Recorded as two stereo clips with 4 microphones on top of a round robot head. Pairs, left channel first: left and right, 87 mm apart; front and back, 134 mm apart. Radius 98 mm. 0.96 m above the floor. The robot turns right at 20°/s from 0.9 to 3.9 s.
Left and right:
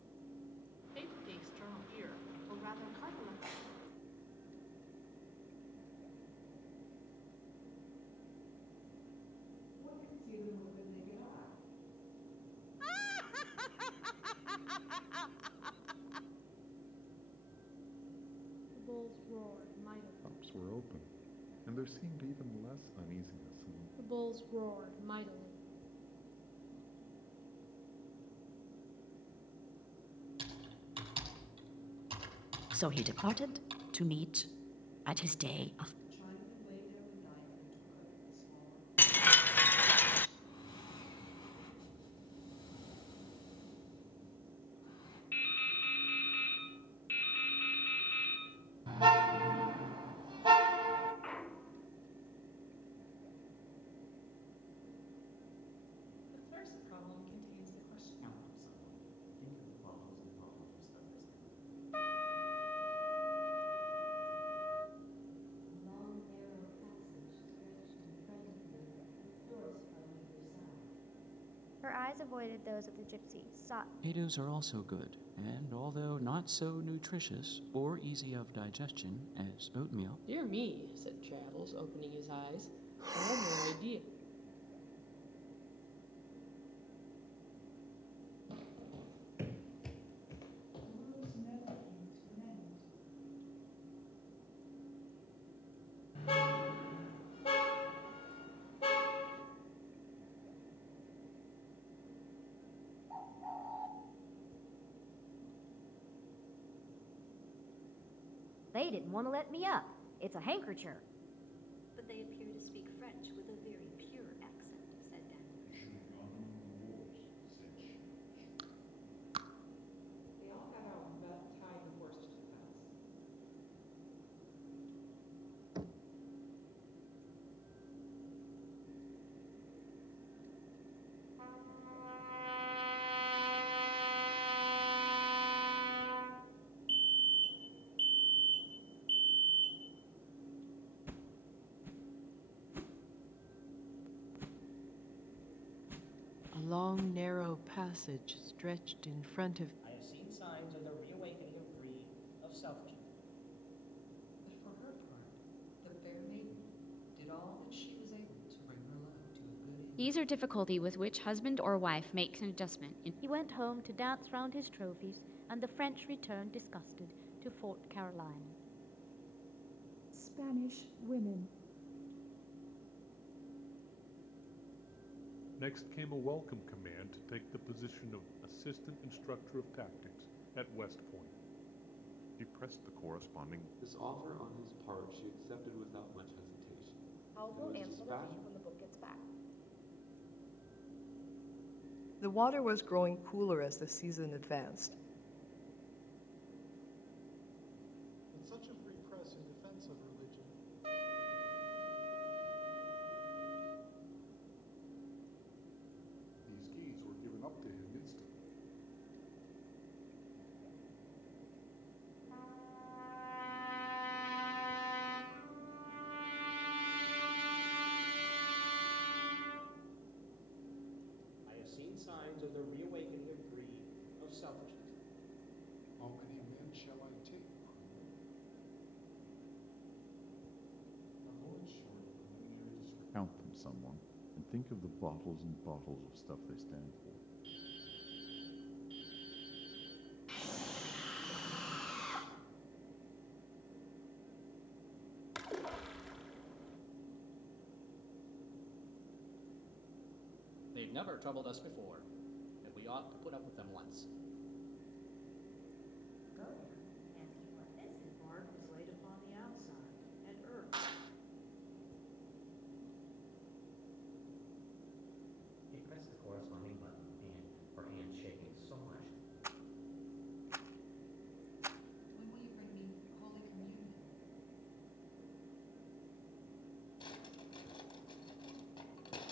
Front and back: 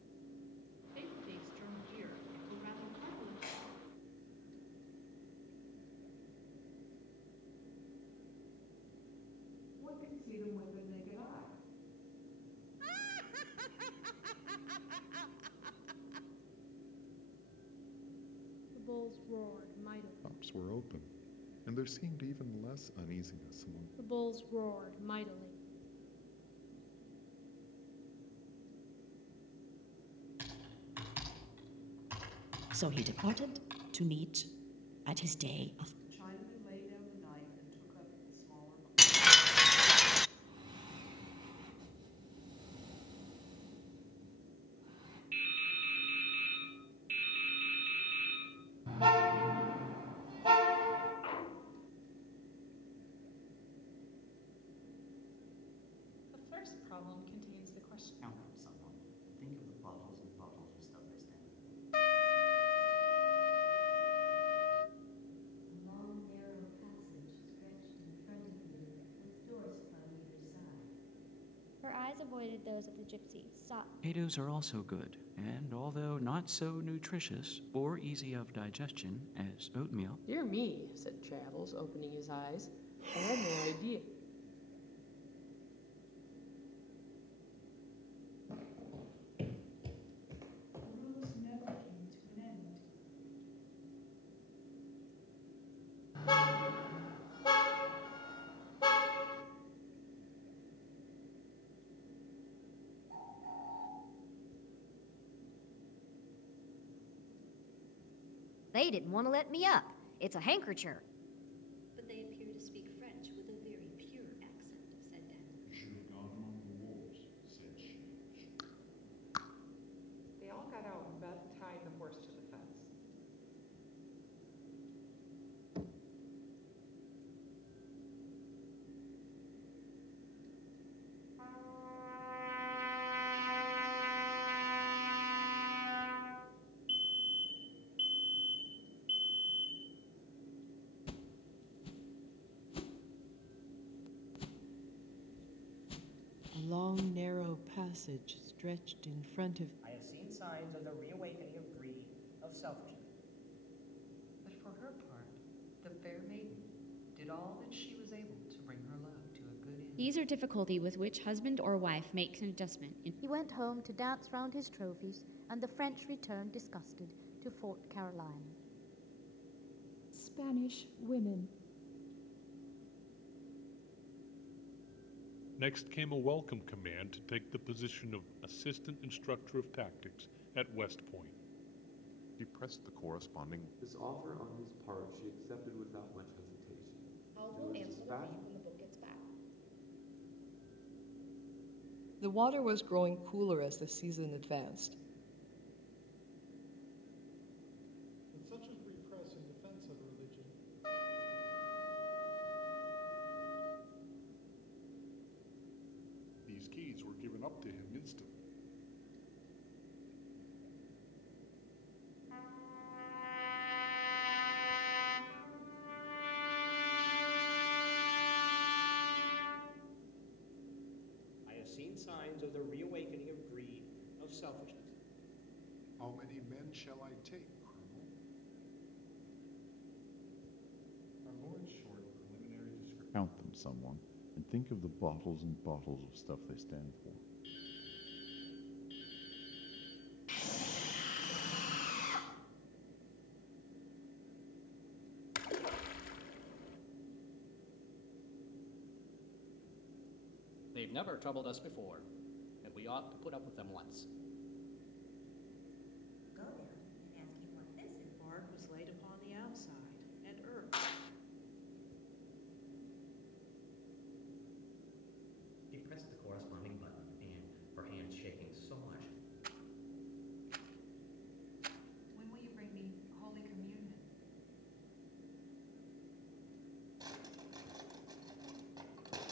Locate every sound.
0.9 s a woman speaking: straight behind, 4.5 m; by 3.3 s 135° right, 4.5 m
3.4 s tearing paper: 25° right, 8 m; by 3.7 s 20° right, 8 m
9.8 s a woman speaking: 55° left, 10 m
12.8 s laughter: 170° left, 1.1 m
18.8 s a woman speaking: straight ahead, 1.2 m
20.2 s a man speaking: 15° right, 0.9 m
24.0 s a woman speaking: 50° right, 1.4 m
30.4 s typing on a keyboard: 105° right, 6.5 m
32.7 s a woman speaking: 165° right, 1.0 m
36.0 s a woman speaking: 75° left, 9.5 m
39.0 s a chime: 95° left, 0.6 m
40.4 s breathing: 120° left, 5.5 m
45.3 s dripping: 155° left, 4.5 m
48.9 s a car horn: 120° right, 4 m
51.2 s a clunk: 10° left, 0.7 m
56.3 s a woman speaking: 50° left, 5 m
58.2 s a man speaking: 85° left, 9 m
61.9 s a trumpet: 15° left, 0.6 m
65.7 s a woman speaking: 10° right, 6 m
71.8 s a woman speaking: 145° right, 1.3 m
74.0 s a man speaking: 100° right, 0.7 m
80.3 s a woman speaking: 70° right, 1.5 m
83.0 s breathing: 140° right, 1.4 m
88.5 s footsteps: 105° right, 2.0 m; by 91.8 s 100° left, 3 m
90.8 s a woman speaking: 15° left, 8.5 m
96.2 s a car horn: 55° left, 3.5 m
103.1 s a bird: 160° right, 4.5 m
108.7 s a woman speaking: 20° right, 0.5 m
112.0 s a woman speaking: 155° left, 3.5 m
115.7 s a man speaking: 45° left, 7.5 m
118.6 s a clap: 70° right, 0.7 m
120.4 s a woman speaking: 80° left, 4 m
125.8 s knocking: 130° right, 0.9 m
131.4 s a trumpet: 110° right, 4.5 m
136.9 s a fire alarm: 100° right, 3 m
141.1 s a whoosh: 30° right, 1.2 m
146.5 s a woman speaking: 165° right, 0.7 m
149.8 s a man speaking: 110° left, 5.5 m
154.4 s a woman speaking: 100° left, 6.5 m
160.0 s a woman speaking: 170° left, 0.6 m
163.2 s a woman speaking: 135° right, 0.7 m
170.1 s a woman speaking: 40° right, 0.8 m
175.6 s a man speaking: 30° left, 0.6 m
182.4 s a man speaking: 40° right, 0.6 m
183.8 s a man speaking: 115° right, 3.5 m
187.3 s a woman speaking: 155° left, 4 m
192.2 s a woman speaking: 150° left, 0.9 m
198.3 s a man speaking: 125° right, 4.5 m
200.8 s a trumpet: 70° right, 1.4 m
206.5 s a man speaking: 30° left, 1.9 m
212.3 s a trumpet: 20° left, 3.5 m
215.3 s a trumpet: 50° right, 9.5 m
221.5 s a man speaking: 45° right, 3 m
226.0 s a man speaking: 90° left, 3 m
231.2 s a man speaking: 105° left, 7.5 m
233.1 s a man speaking: straight ahead, 0.5 m
237.4 s dripping: 55° right, 6.5 m
240.3 s a scream: 5° left, 2 m
245.3 s a splash: straight ahead, 2.0 m
250.7 s a man speaking: 55° right, 1.7 m
256.4 s a woman speaking: straight ahead, 7.5 m
258.2 s a woman speaking: 15° left, 4 m
260.7 s a clap: 55° right, 1.1 m
265.7 s a man speaking: 20° right, 4 m
269.4 s a rattle: 150° right, 0.9 m
272.1 s a woman speaking: 100° left, 8.5 m
277.0 s a drawer: 120° left, 3 m